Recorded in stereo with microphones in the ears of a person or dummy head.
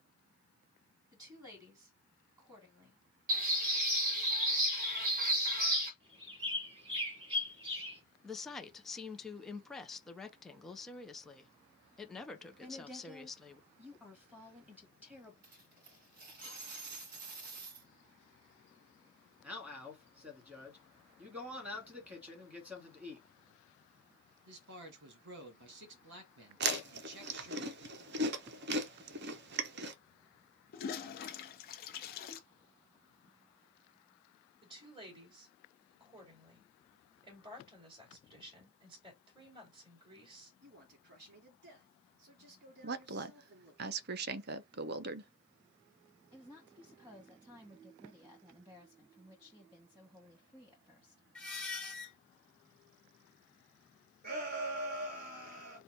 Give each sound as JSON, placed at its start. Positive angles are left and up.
{"t": 1.1, "sound": "a woman speaking", "side_deg": -25, "distance_m": 3.0}
{"t": 3.3, "sound": "a bird", "side_deg": -50, "distance_m": 1.9}
{"t": 6.0, "sound": "a bird", "side_deg": -35, "distance_m": 1.7}
{"t": 8.2, "sound": "a woman speaking", "side_deg": 0, "distance_m": 0.5}
{"t": 12.6, "sound": "a woman speaking", "side_deg": -10, "distance_m": 1.9}
{"t": 15.4, "sound": "a dropped coin", "side_deg": -55, "distance_m": 2.5}
{"t": 19.4, "sound": "a man speaking", "side_deg": -10, "distance_m": 2.0}
{"t": 24.5, "sound": "a man speaking", "side_deg": -65, "distance_m": 1.5}
{"t": 26.6, "sound": "chewing", "side_deg": -50, "distance_m": 0.6}
{"t": 30.7, "sound": "a toilet flushing", "side_deg": 45, "distance_m": 0.8}
{"t": 34.6, "sound": "a woman speaking", "side_deg": -30, "distance_m": 2.5}
{"t": 40.6, "sound": "a man speaking", "side_deg": -60, "distance_m": 2.5}
{"t": 42.8, "sound": "a woman speaking", "side_deg": -55, "distance_m": 0.5}
{"t": 46.3, "sound": "a woman speaking", "side_deg": 0, "distance_m": 0.9}
{"t": 51.4, "sound": "a squeak", "side_deg": 10, "distance_m": 0.6}
{"t": 54.2, "sound": "a shout", "side_deg": -55, "distance_m": 1.8}